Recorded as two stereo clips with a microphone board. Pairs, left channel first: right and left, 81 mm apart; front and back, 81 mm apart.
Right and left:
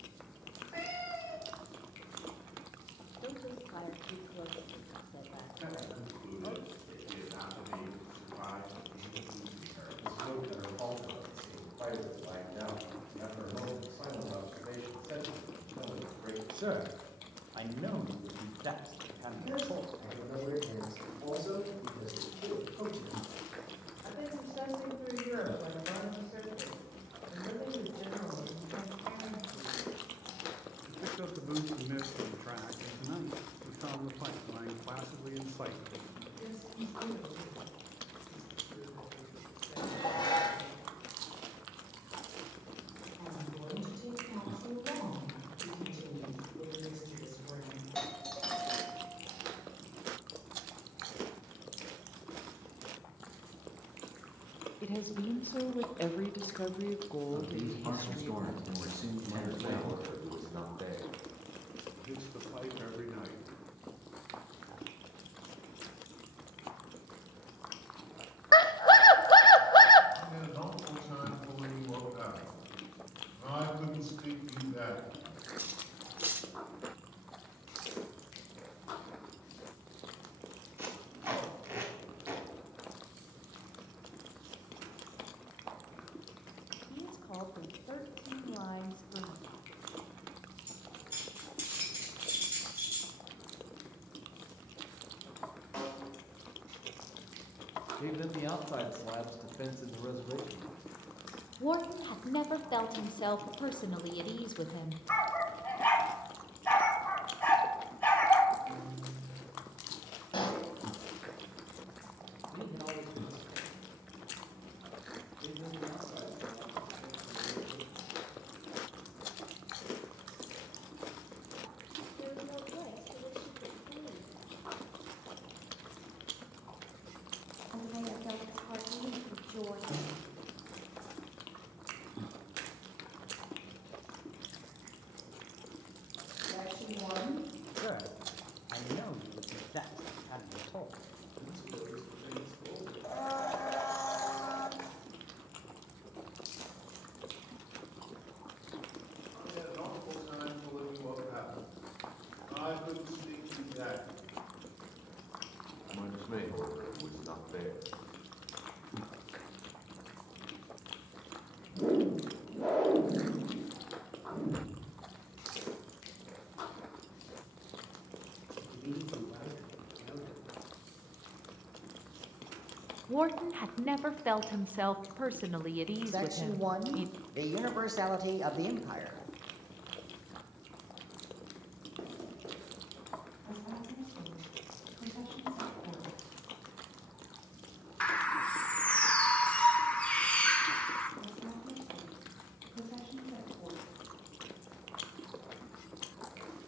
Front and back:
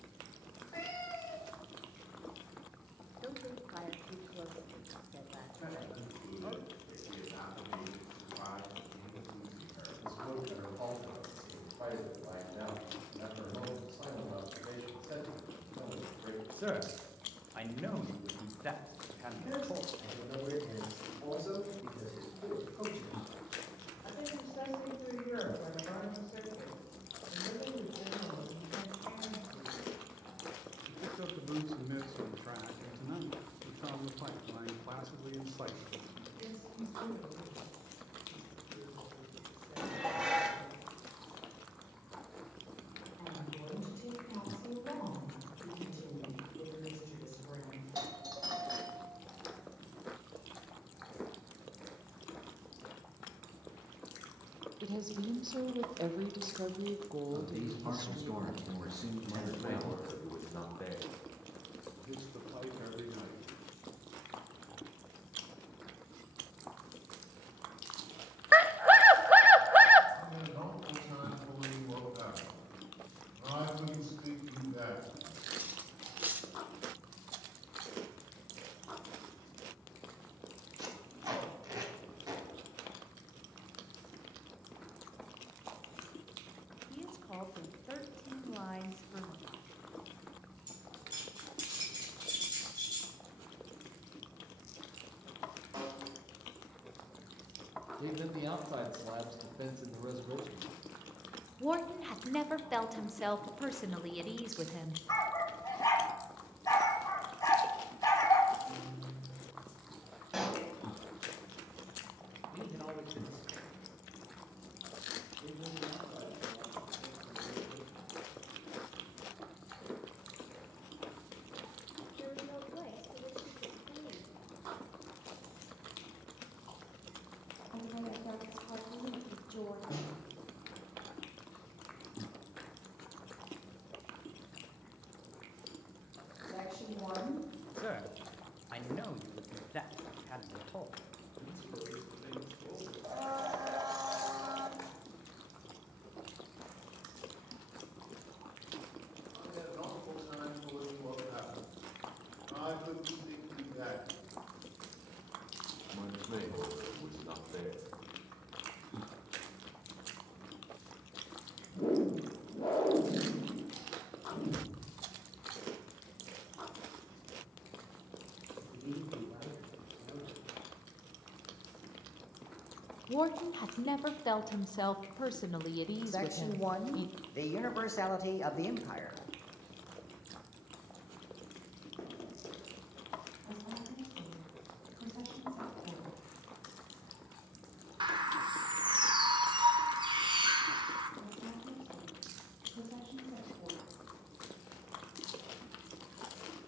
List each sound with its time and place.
0.5 s a cat meowing: 40° left, 5 m
3.2 s a woman speaking: 115° right, 1.0 m
5.6 s a man speaking: 30° left, 3 m
10.0 s a man speaking: 155° left, 5 m
16.5 s a man speaking: 110° left, 1.1 m
19.3 s a man speaking: 120° left, 3 m
24.0 s a woman speaking: 35° left, 5.5 m
30.9 s a man speaking: 145° left, 1.0 m
36.4 s a woman speaking: 170° right, 3 m
39.8 s dishes clattering: 100° right, 1.4 m
43.2 s a woman speaking: 55° left, 4.5 m
48.0 s a doorbell: 170° right, 0.8 m
54.8 s a woman speaking: 155° right, 0.7 m
57.3 s a man speaking: 140° left, 2 m
59.2 s a man speaking: 55° left, 1.3 m
62.0 s a man speaking: 165° left, 2 m
68.5 s a scream: 110° right, 0.6 m
70.1 s a man speaking: 170° right, 5.5 m
75.6 s cutlery clinking: 130° left, 0.7 m
80.8 s tape being pulled: 145° left, 1.7 m
86.9 s a woman speaking: 80° right, 1.0 m
90.7 s keys jangling: 155° left, 5 m
95.7 s a snare drum: 165° right, 5.5 m
98.0 s a man speaking: 150° right, 1.0 m
101.6 s a woman speaking: 90° right, 0.8 m
105.1 s a dog barking: 25° right, 1.7 m
108.7 s a guitar: 5° left, 4 m
110.3 s a pop: 95° right, 1.7 m
112.5 s a man speaking: 110° left, 2 m
115.4 s a man speaking: 145° left, 3.5 m
122.2 s a woman speaking: 55° right, 0.9 m
127.7 s a woman speaking: 20° left, 1.7 m
129.9 s a snare drum: 40° left, 4.5 m
136.4 s a man speaking: 90° left, 2.5 m
137.8 s a man speaking: 70° right, 0.8 m
141.4 s a man speaking: 60° left, 4 m
143.0 s a blender: 145° right, 1.1 m
144.8 s a drawer: 40° right, 1.9 m
149.3 s a man speaking: 155° left, 5.5 m
155.9 s a man speaking: 155° right, 1.3 m
161.7 s a whoosh: 5° left, 4.5 m
168.6 s a man speaking: 175° left, 3 m
173.1 s a woman speaking: 25° left, 0.5 m
176.1 s a man speaking: 50° left, 0.9 m
182.0 s knocking: 45° left, 2.5 m
183.4 s a woman speaking: 160° left, 6.5 m
188.0 s a bird: 165° right, 0.7 m
191.2 s a woman speaking: 165° left, 2 m